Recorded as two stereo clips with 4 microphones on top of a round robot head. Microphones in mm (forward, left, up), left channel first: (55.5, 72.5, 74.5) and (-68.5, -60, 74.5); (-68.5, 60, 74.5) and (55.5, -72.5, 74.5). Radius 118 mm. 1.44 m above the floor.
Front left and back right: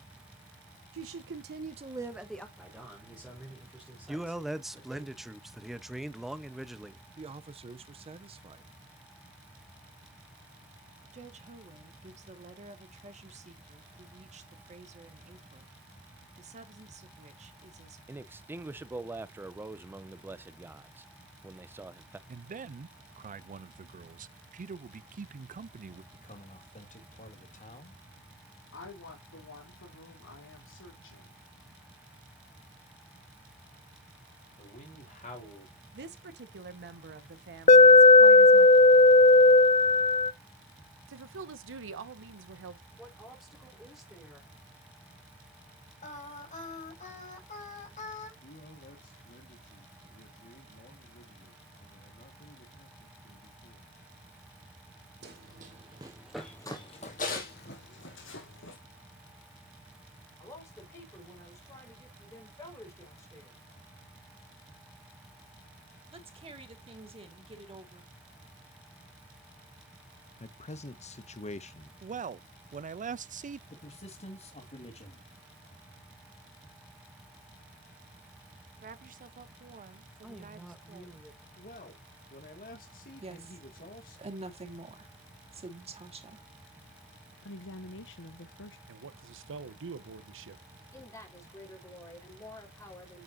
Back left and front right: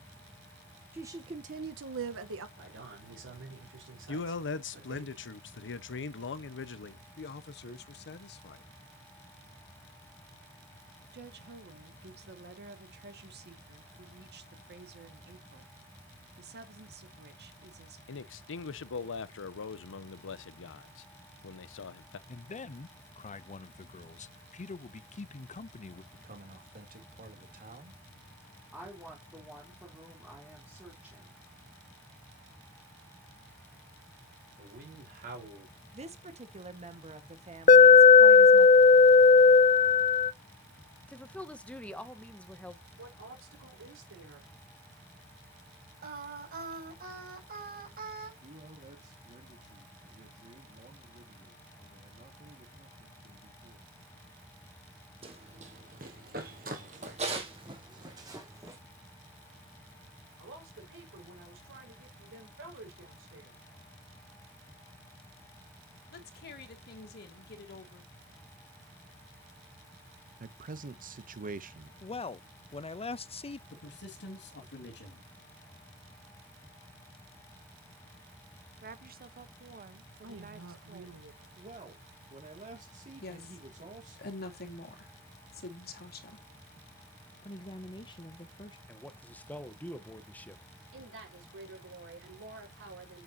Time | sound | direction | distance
0.9 | a woman speaking | 125° right | 1.3 m
2.6 | a man speaking | 45° right | 4.5 m
4.1 | a man speaking | 140° left | 1.1 m
7.2 | a man speaking | 165° left | 0.8 m
11.1 | a woman speaking | 80° right | 2 m
18.1 | a man speaking | 150° left | 0.7 m
22.3 | a man speaking | 175° right | 0.6 m
26.1 | a man speaking | 5° right | 3 m
28.7 | a woman speaking | 40° left | 3.5 m
34.6 | a man speaking | 5° right | 4.5 m
35.9 | a woman speaking | 105° right | 1.6 m
37.7 | an alarm | 90° left | 0.5 m
41.1 | a woman speaking | 145° right | 1.2 m
43.0 | a woman speaking | 40° right | 5.5 m
46.0 | singing | 5° right | 5.5 m
48.4 | a man speaking | 5° left | 2.0 m
55.2 | running footsteps | 105° right | 2 m
60.4 | a woman speaking | 30° right | 5 m
66.1 | a woman speaking | 165° left | 3 m
70.4 | a man speaking | 5° right | 0.7 m
72.0 | a man speaking | 175° right | 0.7 m
73.7 | a man speaking | 105° left | 2 m
78.8 | a woman speaking | 85° right | 1.1 m
80.2 | a woman speaking | 45° right | 1.6 m
81.6 | a man speaking | 5° left | 2.5 m
83.2 | a woman speaking | 170° left | 3 m
87.4 | a woman speaking | 65° left | 0.9 m
88.9 | a man speaking | 145° right | 1.0 m
90.9 | a woman speaking | 30° right | 5 m